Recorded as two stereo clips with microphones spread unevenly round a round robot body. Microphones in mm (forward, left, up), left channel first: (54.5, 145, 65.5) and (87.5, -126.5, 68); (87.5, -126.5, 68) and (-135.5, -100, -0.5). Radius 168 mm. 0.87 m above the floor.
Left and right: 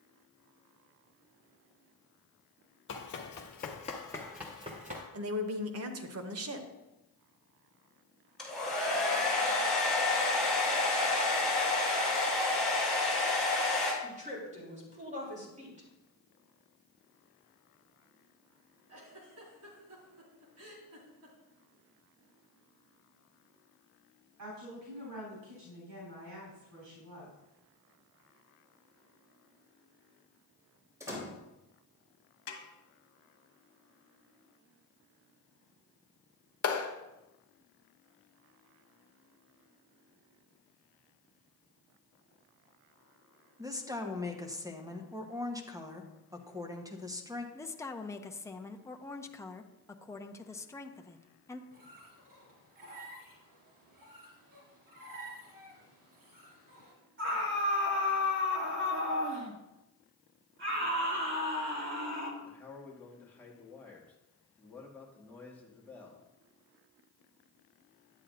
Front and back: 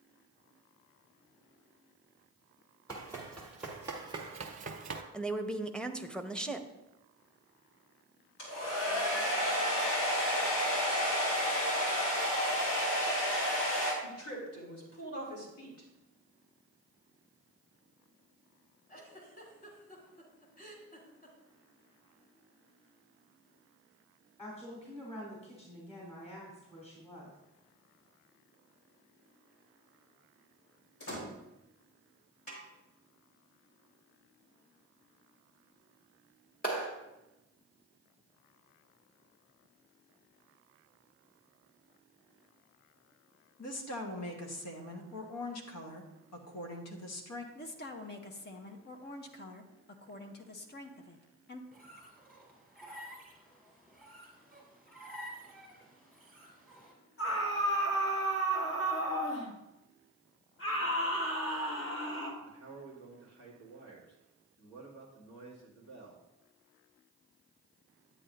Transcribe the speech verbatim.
And they were being answered from the ship. He tripped and was pulled off his feet. After looking around the kitchen again, I asked where she was. This dye will make a salmon or orange color according to the strength. This dye will make a salmon or orange color according to the strength of it. And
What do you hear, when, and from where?
2.9 s running footsteps: 60° left, 1.5 m; by 5.0 s 130° right, 1.1 m
5.1 s a woman speaking: 105° right, 0.9 m
8.4 s a hair dryer: 10° left, 4.5 m
14.0 s a woman speaking: 20° right, 3.5 m
18.9 s a giggle: 55° right, 2.5 m
24.4 s a woman speaking: 75° right, 3.5 m
31.0 s a door slam: 5° right, 3.5 m
32.5 s a snare drum: 65° left, 1.5 m
36.6 s a clap: 60° left, 1.3 m
43.6 s a woman speaking: 5° right, 1.2 m
47.5 s a woman speaking: 25° left, 0.7 m
51.7 s a squeak: 90° right, 2.5 m
57.2 s a scream: 40° right, 3 m
62.4 s a man speaking: 15° left, 2.5 m